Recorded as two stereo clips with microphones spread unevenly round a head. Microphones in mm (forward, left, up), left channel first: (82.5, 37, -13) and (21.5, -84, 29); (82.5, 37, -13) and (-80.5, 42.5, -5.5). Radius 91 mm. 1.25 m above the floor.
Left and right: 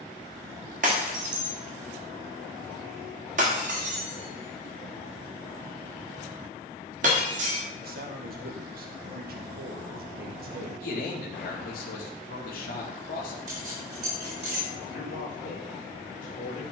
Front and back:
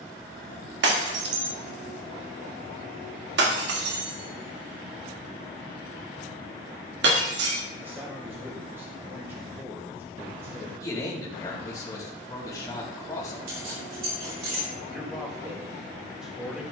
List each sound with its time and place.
0.8 s breaking glass: 155° right, 1.4 m
7.8 s a man speaking: 100° right, 1.0 m
10.8 s a man speaking: 65° left, 3 m
13.5 s keys jangling: 135° right, 5.5 m
14.9 s a man speaking: 90° left, 2 m